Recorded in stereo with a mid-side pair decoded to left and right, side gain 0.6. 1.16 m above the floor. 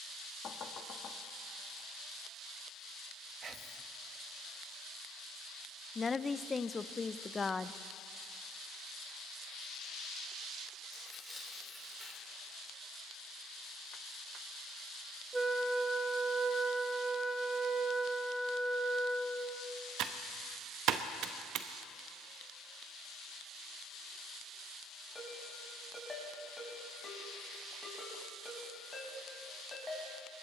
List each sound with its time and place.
0.4 s knocking: 40° left, 1.4 m
3.4 s whispering: 35° right, 1.5 m
6.0 s a woman speaking: 20° left, 0.5 m
10.9 s tearing paper: 15° left, 4 m
15.3 s a flute: 15° right, 0.7 m
20.0 s typing on a keyboard: 65° right, 0.8 m
25.1 s a ringtone: 20° left, 5 m